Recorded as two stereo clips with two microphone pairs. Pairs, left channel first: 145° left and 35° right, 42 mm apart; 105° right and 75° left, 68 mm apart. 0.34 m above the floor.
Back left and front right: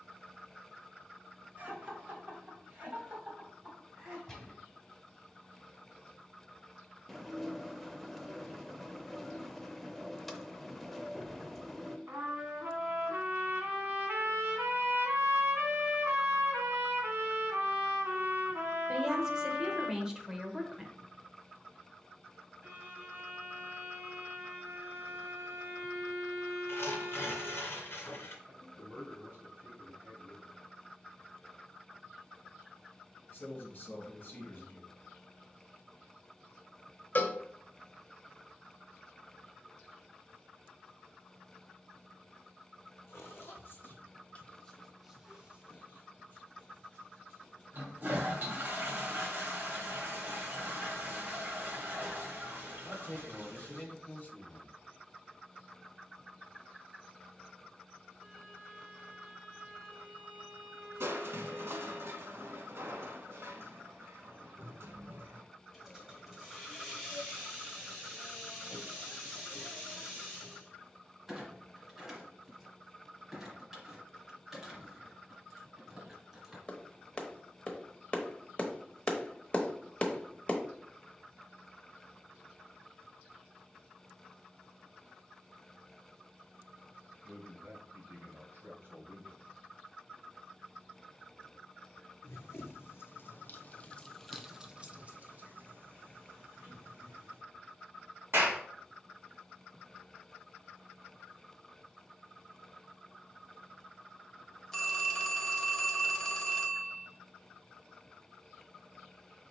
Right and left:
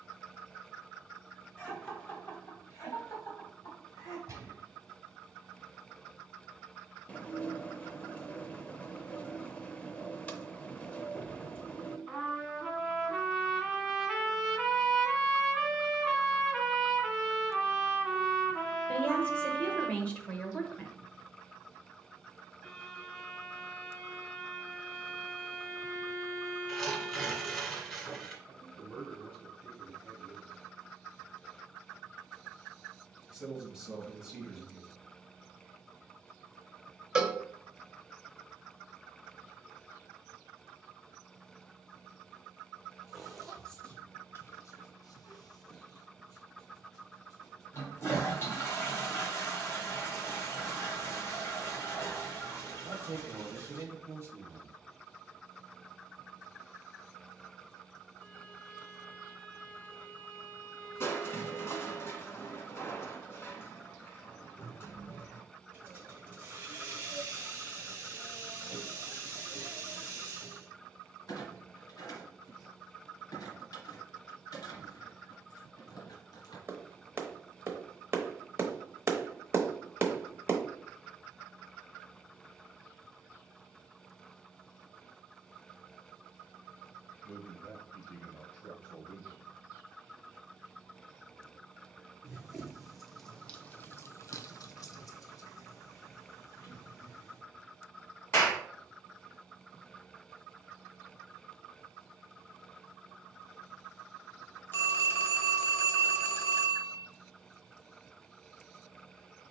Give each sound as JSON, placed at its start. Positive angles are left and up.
{"t": 1.6, "sound": "laughter", "azimuth_deg": -45, "distance_m": 1.5}
{"t": 4.3, "sound": "a gunshot", "azimuth_deg": 65, "distance_m": 1.5}
{"t": 7.1, "sound": "dishes clattering", "azimuth_deg": -140, "distance_m": 0.5}
{"t": 12.1, "sound": "a trumpet", "azimuth_deg": -20, "distance_m": 1.5}
{"t": 18.9, "sound": "a woman speaking", "azimuth_deg": -90, "distance_m": 0.8}
{"t": 22.6, "sound": "a violin", "azimuth_deg": -30, "distance_m": 2.0}
{"t": 26.7, "sound": "tearing paper", "azimuth_deg": 170, "distance_m": 1.7}
{"t": 28.5, "sound": "a man speaking", "azimuth_deg": -35, "distance_m": 2.0}
{"t": 33.3, "sound": "a man speaking", "azimuth_deg": 160, "distance_m": 1.8}
{"t": 37.1, "sound": "a cowbell", "azimuth_deg": 150, "distance_m": 0.6}
{"t": 43.1, "sound": "footsteps", "azimuth_deg": 165, "distance_m": 1.4}
{"t": 47.7, "sound": "a toilet flushing", "azimuth_deg": -60, "distance_m": 1.6}
{"t": 52.9, "sound": "a man speaking", "azimuth_deg": 115, "distance_m": 1.4}
{"t": 58.2, "sound": "a violin", "azimuth_deg": -90, "distance_m": 1.3}
{"t": 61.0, "sound": "crushing", "azimuth_deg": -50, "distance_m": 0.8}
{"t": 65.7, "sound": "a hiss", "azimuth_deg": 40, "distance_m": 1.4}
{"t": 71.3, "sound": "a clunk", "azimuth_deg": -115, "distance_m": 1.9}
{"t": 76.7, "sound": "a clap", "azimuth_deg": 105, "distance_m": 0.9}
{"t": 87.2, "sound": "a man speaking", "azimuth_deg": -40, "distance_m": 1.8}
{"t": 92.2, "sound": "running footsteps", "azimuth_deg": 155, "distance_m": 1.2}
{"t": 98.3, "sound": "a clap", "azimuth_deg": -55, "distance_m": 1.9}
{"t": 104.7, "sound": "a phone ringing", "azimuth_deg": -140, "distance_m": 1.0}